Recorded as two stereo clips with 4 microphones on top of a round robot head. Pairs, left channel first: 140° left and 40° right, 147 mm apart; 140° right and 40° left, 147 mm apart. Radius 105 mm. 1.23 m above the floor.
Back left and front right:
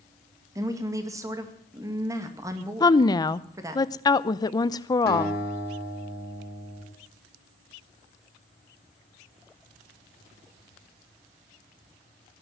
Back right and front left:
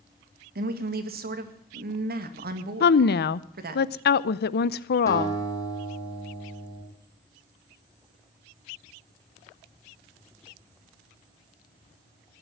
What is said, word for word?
Then we can leave a sort of map on board. Come now, let's out with it once for all.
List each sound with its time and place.
0.6 s a woman speaking: 30° left, 2 m
2.8 s a woman speaking: 150° right, 0.6 m
5.1 s a guitar: 150° left, 5.5 m